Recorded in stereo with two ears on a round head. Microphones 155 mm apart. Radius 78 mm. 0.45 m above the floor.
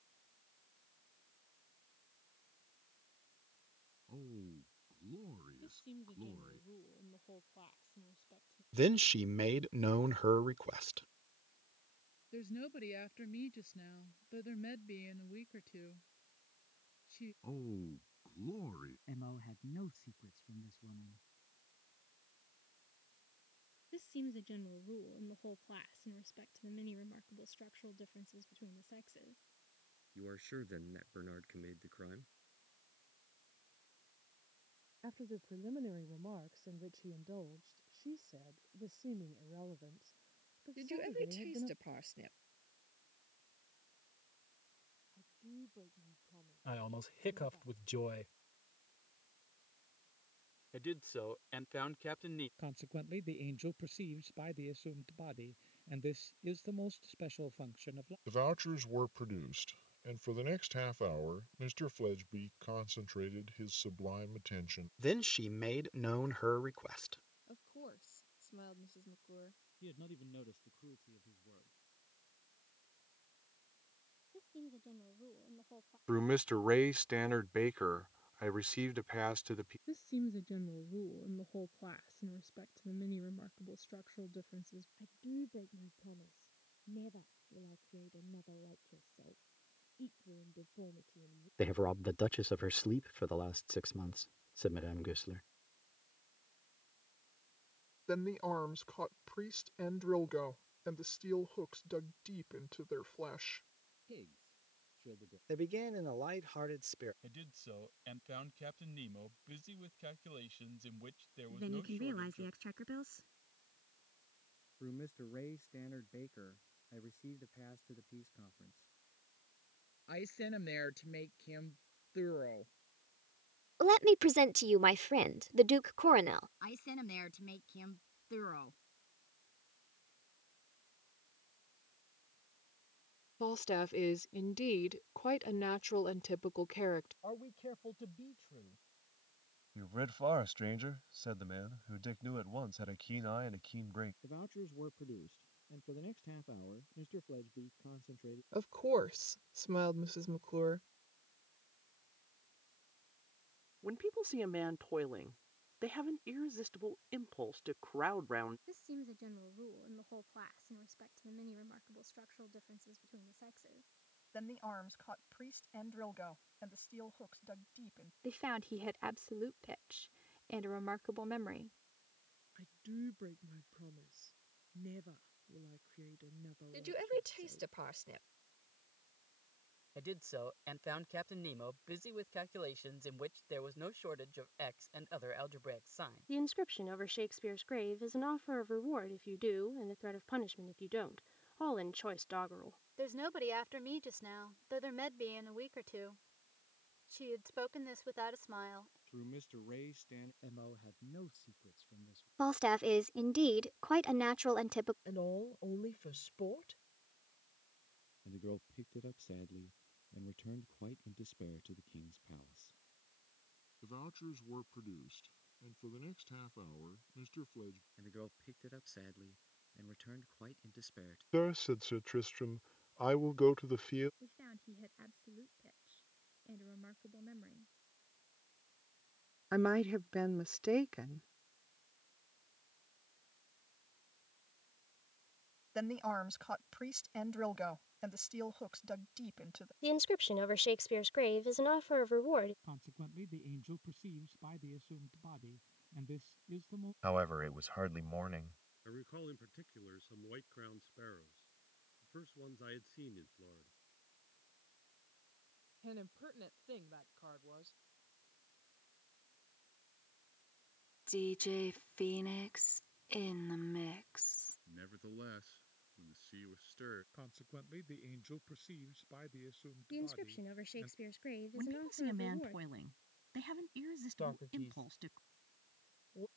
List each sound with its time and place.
4.1 s a man speaking: 30° right (ahead or behind)
5.6 s a woman speaking: 30° left (ahead or behind)
8.7 s a man speaking: 35° right (ahead or behind)
12.3 s a woman speaking: 50° left (ahead or behind)
17.4 s a man speaking: 20° left (ahead or behind)
19.1 s a man speaking: 60° left (ahead or behind)
23.9 s a woman speaking: 70° left (ahead or behind)
30.1 s a man speaking: 80° right
35.0 s a woman speaking: 25° right (ahead or behind)
40.8 s a woman speaking: 55° right (ahead or behind)
45.1 s a woman speaking: centre (ahead or behind)
46.6 s a man speaking: 45° left (ahead or behind)
50.7 s a man speaking: 10° left (ahead or behind)
52.6 s a man speaking: 40° right (ahead or behind)
58.3 s a man speaking: 40° right (ahead or behind)
65.0 s a man speaking: 5° left (ahead or behind)
67.5 s a woman speaking: 55° left (ahead or behind)
69.8 s a man speaking: 85° left
74.3 s a woman speaking: 5° left (ahead or behind)
76.1 s a man speaking: 10° right (ahead or behind)
79.9 s a woman speaking: 20° left (ahead or behind)
85.0 s a woman speaking: 55° left (ahead or behind)
91.6 s a man speaking: 10° left (ahead or behind)
98.1 s a woman speaking: 5° left (ahead or behind)
104.1 s a man speaking: 30° right (ahead or behind)
105.5 s a man speaking: 45° right (ahead or behind)
107.2 s a man speaking: 40° right (ahead or behind)
111.5 s a woman speaking: 65° right (ahead or behind)
114.8 s a man speaking: 15° left (ahead or behind)
120.1 s a woman speaking: 70° left (ahead or behind)
123.8 s a woman speaking: 40° right (ahead or behind)
126.6 s a woman speaking: 60° left (ahead or behind)
133.4 s a woman speaking: 40° left (ahead or behind)
137.2 s a man speaking: 40° left (ahead or behind)
139.8 s a man speaking: 30° right (ahead or behind)
144.2 s a man speaking: 80° left
148.5 s a woman speaking: 35° right (ahead or behind)
153.8 s a woman speaking: 10° right (ahead or behind)
158.7 s a woman speaking: 60° right (ahead or behind)
164.3 s a woman speaking: 10° left (ahead or behind)
168.2 s a woman speaking: 10° right (ahead or behind)
172.6 s a woman speaking: 50° right (ahead or behind)
176.7 s a woman speaking: 50° right (ahead or behind)
179.9 s a man speaking: 15° right (ahead or behind)
186.3 s a woman speaking: 5° left (ahead or behind)
193.0 s a woman speaking: 15° right (ahead or behind)
199.1 s a man speaking: 80° left
200.4 s a man speaking: 70° left (ahead or behind)
202.4 s a woman speaking: 5° right (ahead or behind)
205.1 s a woman speaking: 50° left (ahead or behind)
208.2 s a man speaking: 75° left (ahead or behind)
213.8 s a man speaking: 35° left (ahead or behind)
218.0 s a man speaking: centre (ahead or behind)
221.3 s a man speaking: 5° left (ahead or behind)
224.2 s a woman speaking: 10° right (ahead or behind)
229.5 s a woman speaking: 5° right (ahead or behind)
235.8 s a woman speaking: 5° right (ahead or behind)
239.8 s a woman speaking: 35° left (ahead or behind)
242.6 s a man speaking: 40° right (ahead or behind)
247.0 s a man speaking: 10° right (ahead or behind)
248.8 s a man speaking: 65° left (ahead or behind)
255.8 s a woman speaking: 70° right (ahead or behind)
261.1 s a woman speaking: 10° left (ahead or behind)
264.7 s a man speaking: 65° right (ahead or behind)
267.1 s a man speaking: centre (ahead or behind)
269.9 s a woman speaking: 60° left (ahead or behind)
271.6 s a woman speaking: 75° right (ahead or behind)
274.2 s a man speaking: 45° left (ahead or behind)